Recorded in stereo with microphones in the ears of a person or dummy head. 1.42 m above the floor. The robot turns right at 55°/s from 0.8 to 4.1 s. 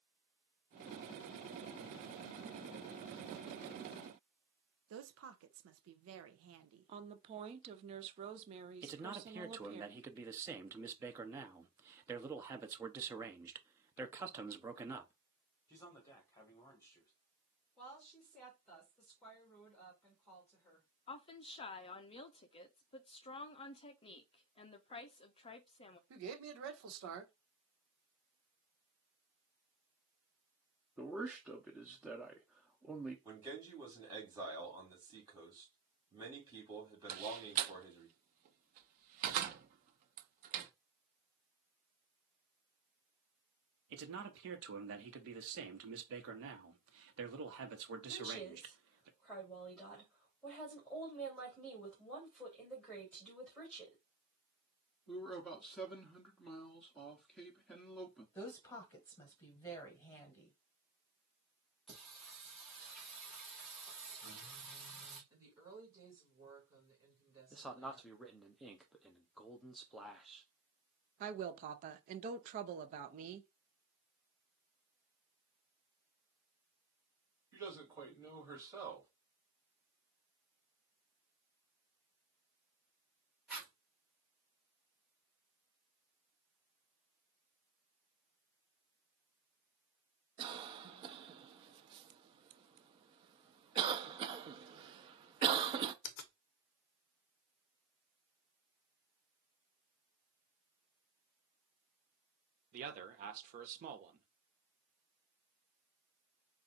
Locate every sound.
4.9 s a woman speaking: 70° right (ahead or behind), 0.6 m
6.9 s a woman speaking: 40° right (ahead or behind), 0.8 m
8.8 s a man speaking: 20° right (ahead or behind), 0.7 m
15.7 s a man speaking: 25° left (ahead or behind), 1.6 m
17.8 s a woman speaking: 15° left (ahead or behind), 1.7 m
21.1 s a woman speaking: 40° left (ahead or behind), 0.6 m
26.1 s a man speaking: 70° right (ahead or behind), 1.1 m
31.0 s a man speaking: 10° right (ahead or behind), 0.7 m
33.2 s a man speaking: 10° right (ahead or behind), 2.5 m
37.1 s a door slam: 50° right (ahead or behind), 0.8 m
43.9 s a man speaking: 70° right (ahead or behind), 1.0 m
48.1 s a woman speaking: 10° left (ahead or behind), 2.5 m
55.1 s a man speaking: centre (ahead or behind), 0.7 m
58.4 s a woman speaking: 15° left (ahead or behind), 1.2 m
61.9 s singing: 10° left (ahead or behind), 1.9 m
65.3 s a woman speaking: 15° right (ahead or behind), 2.5 m
67.5 s a man speaking: 5° left (ahead or behind), 0.7 m
71.2 s a woman speaking: 45° right (ahead or behind), 0.6 m
77.5 s a man speaking: 10° right (ahead or behind), 2 m
83.5 s a zipper: centre (ahead or behind), 2 m
90.4 s a cough: 35° right (ahead or behind), 0.7 m
96.0 s a finger snap: 65° left (ahead or behind), 0.6 m
102.7 s a man speaking: 50° right (ahead or behind), 1.0 m